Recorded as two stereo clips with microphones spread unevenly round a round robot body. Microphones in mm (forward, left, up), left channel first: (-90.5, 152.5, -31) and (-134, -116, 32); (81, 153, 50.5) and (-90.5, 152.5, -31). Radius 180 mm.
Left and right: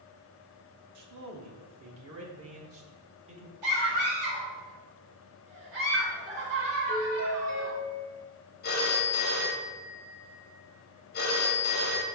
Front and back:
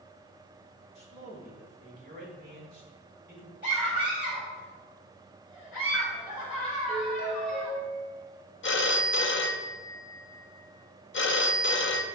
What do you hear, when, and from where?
0.9 s a man speaking: 125° right, 1.3 m; by 3.5 s 145° right, 2.5 m
3.6 s a scream: 75° right, 2.5 m
6.9 s a doorbell: 165° right, 2.5 m
8.6 s a phone ringing: 30° left, 0.8 m